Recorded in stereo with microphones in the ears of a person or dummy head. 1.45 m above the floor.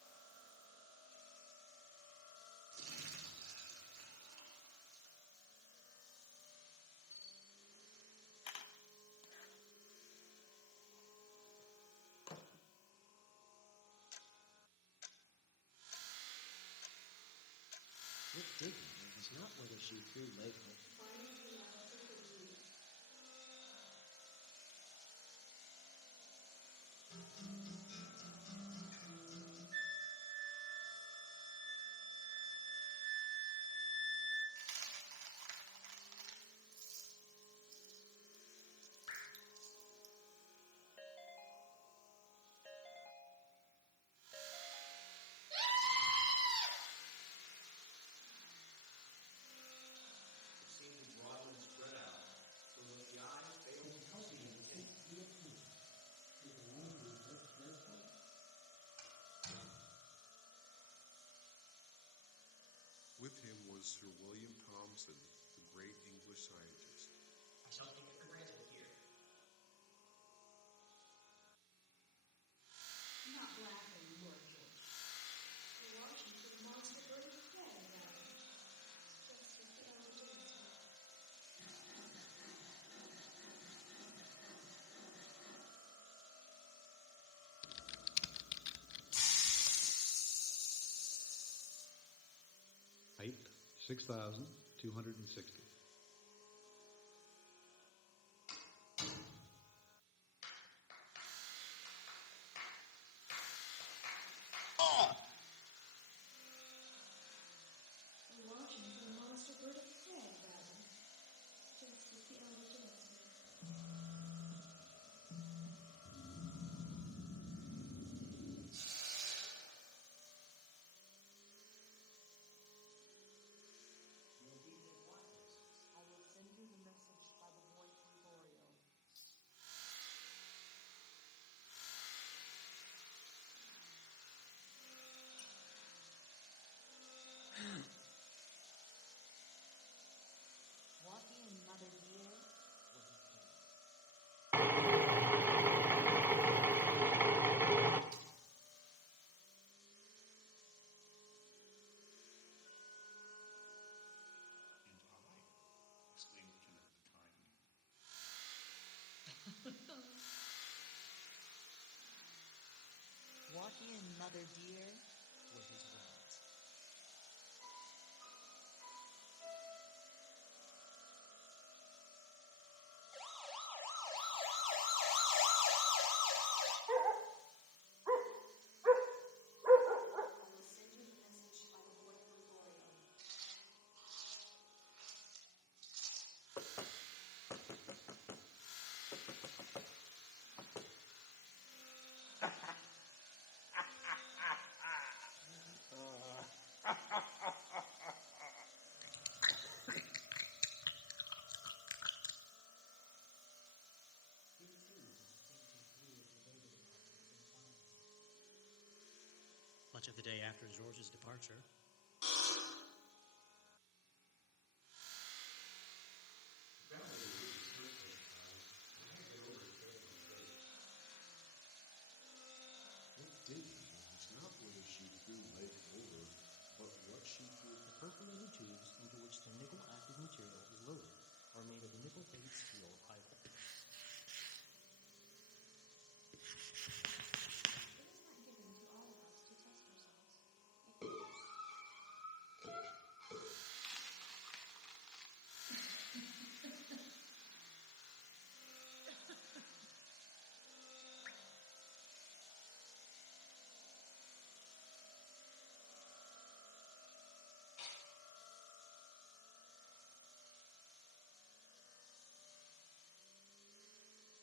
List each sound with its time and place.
2.7 s crumpling: 85° right, 3.5 m
7.1 s a camera shutter: 35° left (ahead or behind), 0.9 m
9.2 s a zipper: 25° left (ahead or behind), 1.0 m
14.1 s ticking: 50° left (ahead or behind), 0.6 m
18.3 s a man speaking: 75° left (ahead or behind), 1.1 m
20.8 s a woman speaking: 20° left (ahead or behind), 4.5 m
27.1 s a guitar: 45° left (ahead or behind), 8.5 m
29.7 s a flute: 35° right (ahead or behind), 1.2 m
34.5 s a dropped coin: 60° right (ahead or behind), 1.7 m
39.1 s dripping: 35° left (ahead or behind), 6 m
41.0 s a ringtone: 5° left (ahead or behind), 1.3 m
45.5 s a scream: 25° right (ahead or behind), 9.5 m
50.6 s a man speaking: 80° right, 4.5 m
53.8 s a man speaking: 15° left (ahead or behind), 10 m
59.0 s a door slam: 80° right, 7.5 m
63.2 s a man speaking: 55° left (ahead or behind), 0.9 m
67.6 s a man speaking: 85° right, 6.5 m
73.2 s a woman speaking: 25° left (ahead or behind), 9.5 m
75.8 s a woman speaking: 65° right (ahead or behind), 4.5 m
81.6 s sawing: 5° left (ahead or behind), 6 m
87.6 s typing on a keyboard: 65° left (ahead or behind), 0.5 m
89.1 s a hiss: 80° left, 3.5 m
93.2 s a man speaking: 5° left (ahead or behind), 0.6 m
98.5 s a door slam: 45° left (ahead or behind), 6 m
100.4 s a clap: 50° left (ahead or behind), 5 m
104.8 s a shout: 70° left (ahead or behind), 0.5 m
108.3 s a woman speaking: 35° right (ahead or behind), 2.5 m
113.4 s a phone buzzing: 40° left (ahead or behind), 2 m
116.0 s a whoosh: 55° left (ahead or behind), 2.5 m
118.7 s a hiss: 50° right (ahead or behind), 5 m
124.4 s a man speaking: 25° left (ahead or behind), 9 m
125.9 s a woman speaking: 20° right (ahead or behind), 2.0 m
129.1 s cutlery clinking: 20° left (ahead or behind), 7.5 m
135.4 s a squeak: 20° left (ahead or behind), 0.7 m
137.5 s a gasp: 50° left (ahead or behind), 0.6 m
141.0 s a man speaking: 5° left (ahead or behind), 1.6 m
144.5 s a drill: 10° right (ahead or behind), 0.7 m
148.1 s a splash: 65° right (ahead or behind), 2.5 m
152.7 s a flute: 45° left (ahead or behind), 1.1 m
154.8 s a man speaking: 45° left (ahead or behind), 2 m
159.3 s a giggle: 5° right (ahead or behind), 1.3 m
163.5 s a man speaking: 55° left (ahead or behind), 0.6 m
167.6 s a piano: centre (ahead or behind), 10 m
173.1 s a siren: 5° right (ahead or behind), 2 m; by 176.8 s 80° left, 2.5 m
176.9 s a dog barking: 10° right (ahead or behind), 0.8 m
180.4 s a woman speaking: 65° left (ahead or behind), 4.5 m
183.2 s chewing: 85° right, 4.5 m
186.6 s knocking: 15° left (ahead or behind), 0.7 m
192.4 s laughter: 15° left (ahead or behind), 1.0 m
199.0 s chewing: 20° left (ahead or behind), 0.5 m
204.6 s a man speaking: 45° left (ahead or behind), 3 m
209.9 s a man speaking: 65° left (ahead or behind), 0.6 m
212.2 s a buzzer: 40° left (ahead or behind), 4 m
216.8 s a man speaking: 85° right, 6 m
223.2 s a man speaking: 80° left, 1.8 m
227.9 s a man speaking: 35° left (ahead or behind), 1.0 m
232.3 s writing: 45° right (ahead or behind), 1.0 m
238.0 s a woman speaking: 75° right (ahead or behind), 2.5 m
241.0 s a scream: centre (ahead or behind), 9.5 m
243.7 s a dropped coin: 10° left (ahead or behind), 0.9 m
245.7 s a giggle: 65° right (ahead or behind), 4 m
249.1 s a giggle: 60° right (ahead or behind), 0.7 m
251.2 s dripping: 55° left (ahead or behind), 0.7 m
257.8 s tearing paper: 40° left (ahead or behind), 5.5 m